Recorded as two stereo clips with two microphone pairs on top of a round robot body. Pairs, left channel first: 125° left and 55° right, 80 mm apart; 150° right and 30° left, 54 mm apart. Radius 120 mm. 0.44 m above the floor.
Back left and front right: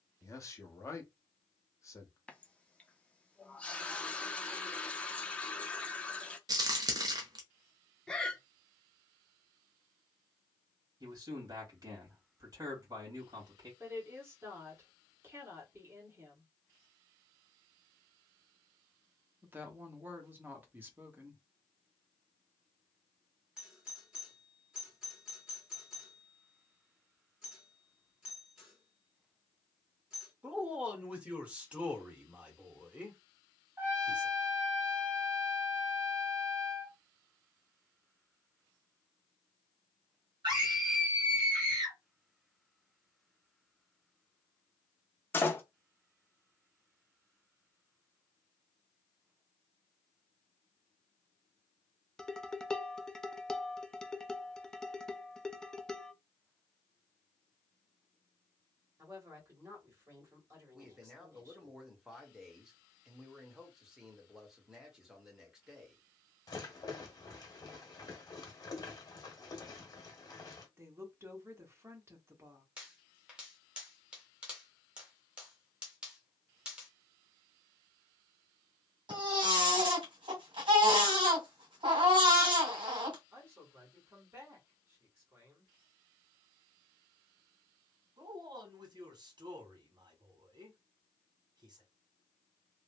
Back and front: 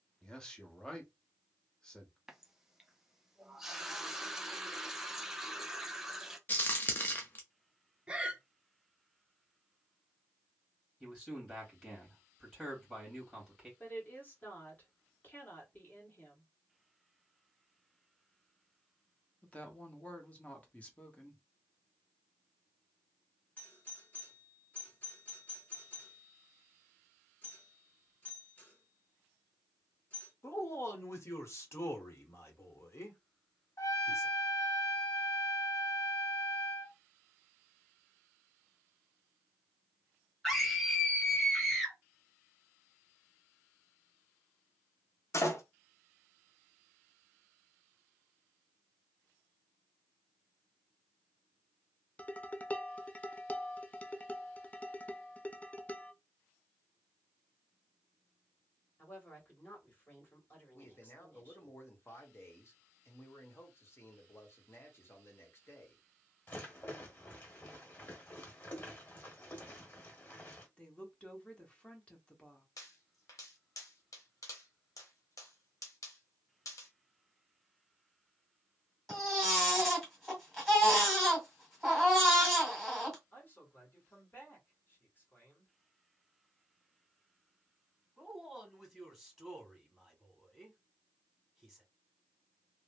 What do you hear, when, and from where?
0.2 s a man speaking: 135° left, 1.1 m
2.3 s a running tap: 85° left, 0.7 m
6.5 s a crack: 95° right, 0.7 m
8.1 s breathing: 65° left, 0.7 m
11.0 s a man speaking: 70° right, 1.8 m
13.8 s a woman speaking: 105° right, 1.6 m
19.4 s a woman speaking: 105° right, 1.1 m
23.6 s a doorbell: 130° right, 1.7 m
30.4 s a man speaking: 130° right, 1.2 m
33.8 s a trumpet: 120° right, 0.5 m
40.4 s a scream: 60° right, 2 m
45.3 s a door slam: 175° right, 0.8 m
52.2 s dishes clattering: 175° right, 0.5 m
59.0 s a woman speaking: 105° right, 2 m
60.7 s a man speaking: 140° right, 1.3 m
66.5 s a rattle: 155° left, 1.3 m
70.8 s a woman speaking: 90° right, 1.2 m
72.8 s a pop: 130° right, 1.0 m
79.1 s a baby crying: 70° right, 1.9 m
83.3 s a man speaking: 110° right, 2.5 m
88.2 s a man speaking: 65° right, 1.9 m